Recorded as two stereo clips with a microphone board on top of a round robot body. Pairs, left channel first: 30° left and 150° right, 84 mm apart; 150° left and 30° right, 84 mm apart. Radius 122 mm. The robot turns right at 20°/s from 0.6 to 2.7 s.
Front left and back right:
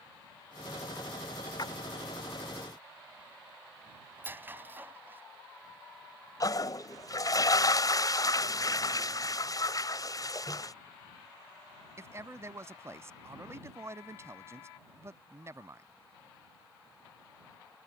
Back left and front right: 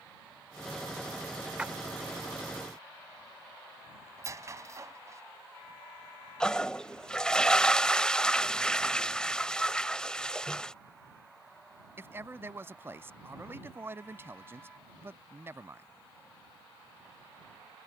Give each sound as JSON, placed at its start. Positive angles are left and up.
{"t": 1.6, "sound": "a splash", "azimuth_deg": 45}
{"t": 4.2, "sound": "a squeak", "azimuth_deg": -80}
{"t": 6.4, "sound": "a toilet flushing", "azimuth_deg": 70}
{"t": 12.0, "sound": "a man speaking", "azimuth_deg": -90}